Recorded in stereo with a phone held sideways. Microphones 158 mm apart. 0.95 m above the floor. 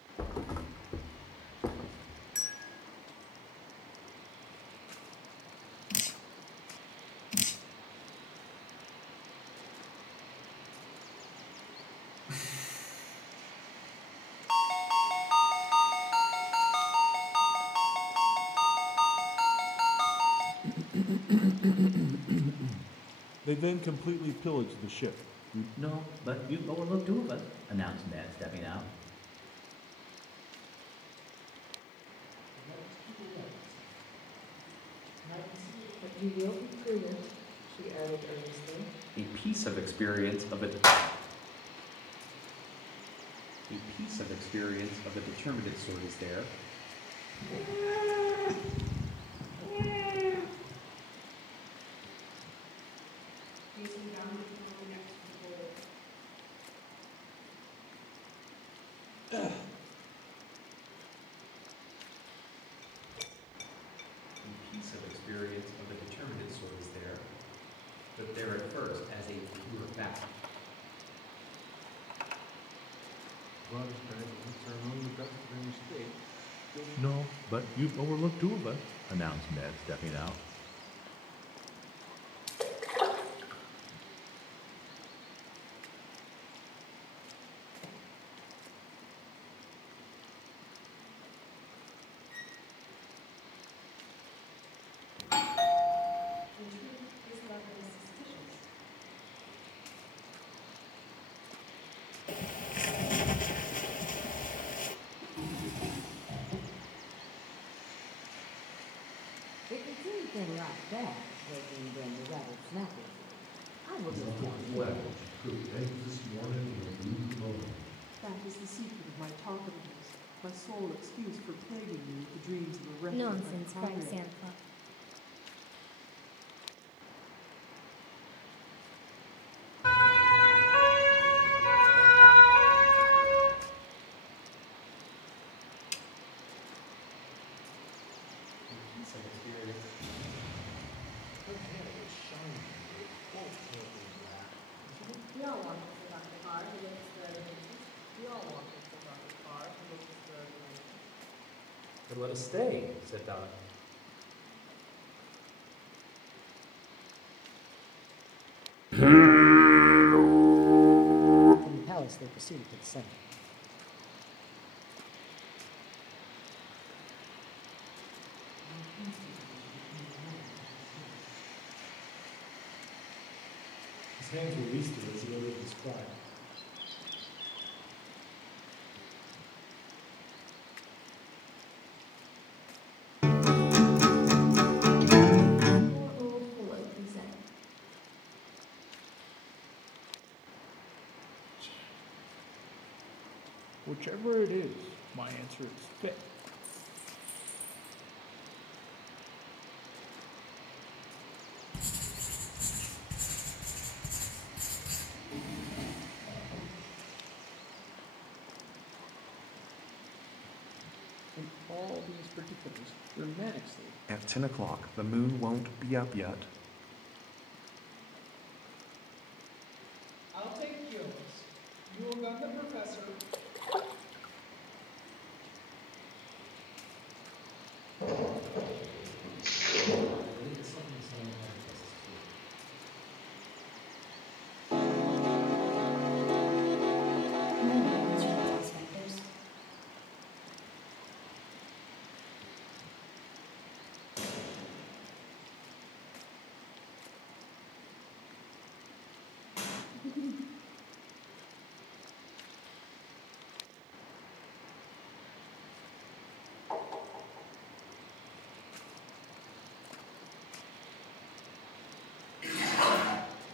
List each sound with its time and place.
0.2 s a thud: 25° left (ahead or behind), 1.2 m
2.4 s a bell: 60° right (ahead or behind), 1.6 m
5.9 s dripping: 55° left (ahead or behind), 0.5 m
12.3 s breathing: 5° right (ahead or behind), 4.5 m
14.5 s a ringtone: centre (ahead or behind), 1.4 m
20.6 s a cough: 30° right (ahead or behind), 0.6 m
23.4 s a man speaking: 40° left (ahead or behind), 0.7 m
25.8 s a man speaking: 5° right (ahead or behind), 1.8 m
32.6 s a man speaking: 80° right, 8 m
36.0 s a woman speaking: 55° left (ahead or behind), 3 m
39.2 s a man speaking: 15° left (ahead or behind), 2 m
40.8 s a clap: 25° left (ahead or behind), 2 m
43.7 s a man speaking: 65° right (ahead or behind), 1.3 m
47.4 s a cat meowing: 20° left (ahead or behind), 1.9 m
53.7 s a woman speaking: 85° left, 9 m
59.3 s a gasp: 40° left (ahead or behind), 1.6 m
62.8 s a clink: 50° right (ahead or behind), 2 m
64.4 s a man speaking: 75° left (ahead or behind), 7 m
70.2 s a running tap: 60° right (ahead or behind), 1.4 m
73.6 s a man speaking: 5° right (ahead or behind), 2.5 m
77.0 s a man speaking: 10° left (ahead or behind), 0.7 m
82.5 s a splash: 5° left (ahead or behind), 2.5 m
87.8 s a microwave: 65° left (ahead or behind), 1.5 m
92.3 s a violin: 15° left (ahead or behind), 5 m
95.2 s a doorbell: 20° left (ahead or behind), 1.1 m
96.6 s a woman speaking: 45° left (ahead or behind), 5.5 m
102.3 s a bird: 60° left (ahead or behind), 0.7 m
105.2 s a drawer: 55° right (ahead or behind), 2 m
109.7 s a woman speaking: 25° right (ahead or behind), 1.2 m
114.1 s a man speaking: 20° left (ahead or behind), 9.5 m
118.2 s a woman speaking: 20° right (ahead or behind), 1.7 m
123.1 s a woman speaking: 40° right (ahead or behind), 1.2 m
129.8 s a siren: 30° left (ahead or behind), 4.5 m; by 133.5 s 70° left (ahead or behind), 8.5 m
135.9 s a snare drum: 50° left (ahead or behind), 0.6 m
138.7 s a man speaking: 40° left (ahead or behind), 5.5 m
140.0 s an explosion: 45° right (ahead or behind), 7.5 m
141.5 s a man speaking: 60° left (ahead or behind), 2.5 m
145.3 s a woman speaking: 35° right (ahead or behind), 3.5 m
148.2 s a woman speaking: 20° right (ahead or behind), 4 m
152.1 s a man speaking: 25° right (ahead or behind), 2.5 m
158.9 s singing: 30° right (ahead or behind), 0.8 m
161.7 s a man speaking: 25° left (ahead or behind), 0.8 m
168.6 s a woman speaking: 85° left, 10 m
174.2 s a man speaking: 75° left (ahead or behind), 3 m
176.5 s a bird: 75° right (ahead or behind), 3 m
183.2 s a guitar: 15° right (ahead or behind), 1.2 m
185.9 s a woman speaking: 35° right (ahead or behind), 3 m
191.6 s whispering: 45° right (ahead or behind), 3.5 m
193.9 s a man speaking: 45° right (ahead or behind), 0.8 m
196.6 s keys jangling: 55° left (ahead or behind), 5 m
201.7 s writing: 60° left (ahead or behind), 3 m
205.1 s a drawer: 80° left, 3.5 m
211.4 s a man speaking: 30° right (ahead or behind), 0.8 m
214.1 s a man speaking: 15° right (ahead or behind), 0.9 m
220.3 s a woman speaking: 55° right (ahead or behind), 4.5 m
223.2 s a splash: 35° left (ahead or behind), 0.8 m
228.0 s a splash: 85° left, 8 m
230.2 s a man speaking: 25° right (ahead or behind), 8.5 m
234.7 s a piano: 40° right (ahead or behind), 1.4 m
237.6 s a woman speaking: 60° right (ahead or behind), 4 m
244.2 s a pop: 45° left (ahead or behind), 2.5 m
249.9 s a giggle: 40° left (ahead or behind), 1.3 m
256.7 s tapping: 5° left (ahead or behind), 4 m
262.4 s a splash: 70° left (ahead or behind), 9.5 m